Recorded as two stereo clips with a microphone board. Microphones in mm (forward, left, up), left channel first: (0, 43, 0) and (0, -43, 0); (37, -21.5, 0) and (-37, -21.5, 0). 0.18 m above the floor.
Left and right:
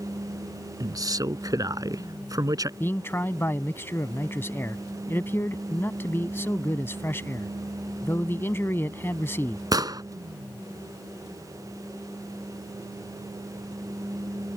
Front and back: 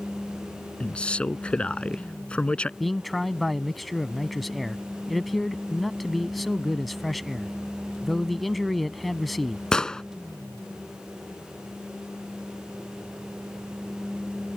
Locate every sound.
0.8 s a man speaking: 70° right
2.8 s a man speaking: 90° left
9.7 s an explosion: 75° right